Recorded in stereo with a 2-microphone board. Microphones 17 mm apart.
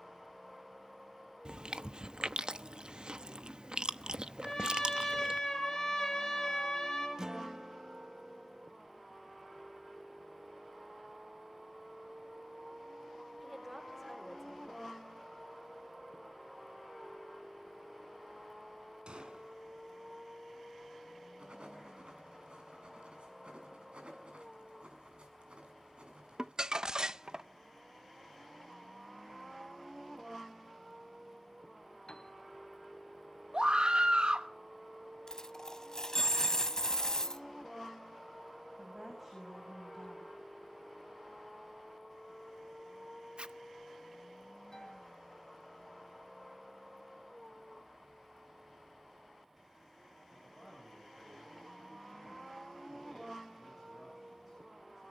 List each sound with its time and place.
1.4 s chewing: 60° right (ahead or behind), 0.9 m
4.4 s a trumpet: 15° left (ahead or behind), 9 m
7.2 s a guitar: 30° right (ahead or behind), 0.8 m
13.4 s a woman speaking: centre (ahead or behind), 6 m
19.1 s a gunshot: 80° right, 5.5 m
21.4 s writing: 85° right, 6.5 m
26.4 s crumpling: 45° right (ahead or behind), 0.5 m
32.1 s a piano: 35° left (ahead or behind), 3 m
33.5 s a scream: 70° right (ahead or behind), 1.6 m
35.3 s a dropped coin: 40° left (ahead or behind), 1.5 m
38.8 s a woman speaking: 20° right (ahead or behind), 7 m
43.4 s a zipper: 65° right (ahead or behind), 1.0 m
44.7 s a piano: 20° left (ahead or behind), 4.5 m
50.3 s a man speaking: 20° right (ahead or behind), 9.5 m